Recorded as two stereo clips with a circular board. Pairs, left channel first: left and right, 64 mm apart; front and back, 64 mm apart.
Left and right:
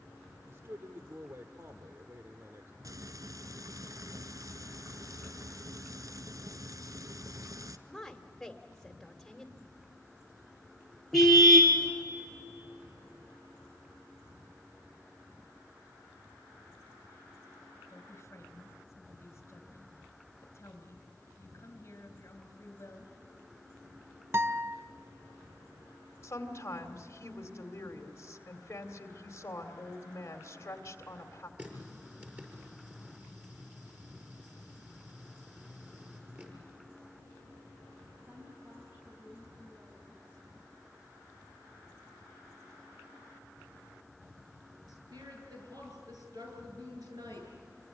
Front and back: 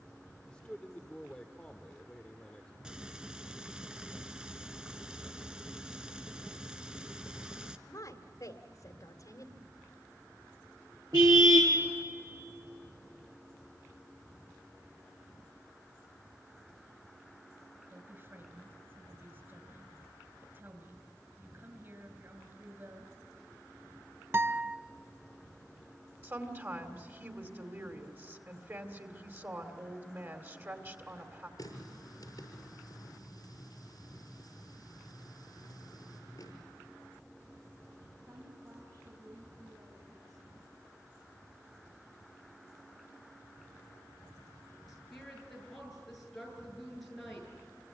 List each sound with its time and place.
0.5 s a man speaking: 70° right, 1.4 m
2.8 s frying: 105° right, 1.0 m
7.9 s a woman speaking: 5° left, 2.5 m
11.1 s a car horn: 175° left, 5 m
17.9 s a woman speaking: 130° left, 3.5 m
24.3 s a guitar: 135° right, 0.8 m
26.2 s a woman speaking: 130° left, 2.5 m
31.6 s a running tap: 25° right, 6 m
38.3 s a woman speaking: 150° right, 4 m
44.9 s a woman speaking: 90° right, 8.5 m